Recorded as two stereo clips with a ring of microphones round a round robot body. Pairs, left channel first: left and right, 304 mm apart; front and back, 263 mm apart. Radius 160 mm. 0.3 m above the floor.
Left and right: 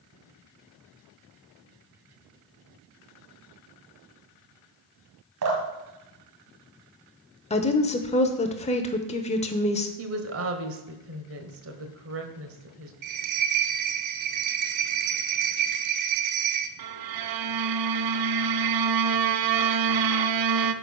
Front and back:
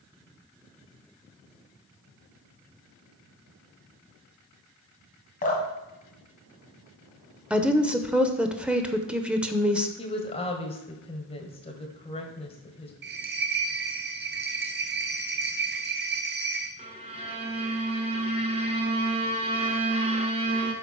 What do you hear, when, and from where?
5.4 s dripping: 60° right, 2 m
7.5 s a woman speaking: 100° left, 0.9 m
10.0 s a woman speaking: 65° right, 1.5 m
13.0 s a bell: 120° right, 1.1 m
16.8 s a violin: 110° right, 0.7 m